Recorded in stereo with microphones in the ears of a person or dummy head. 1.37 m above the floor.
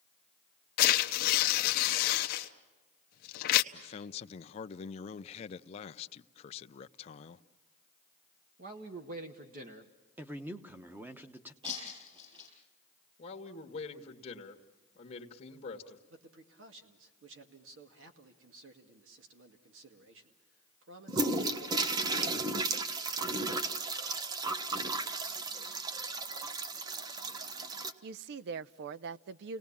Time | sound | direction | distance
0.8 | tearing paper | 55° left (ahead or behind) | 1.0 m
3.7 | a man speaking | 35° left (ahead or behind) | 0.7 m
8.6 | a man speaking | 45° right (ahead or behind) | 1.3 m
10.2 | a man speaking | 10° right (ahead or behind) | 1.0 m
11.6 | breaking glass | 30° right (ahead or behind) | 6.5 m
13.2 | a man speaking | 35° left (ahead or behind) | 1.7 m
16.1 | a man speaking | 85° right | 2 m
21.1 | a toilet flushing | 25° right (ahead or behind) | 1.2 m
28.0 | a woman speaking | 65° right (ahead or behind) | 0.6 m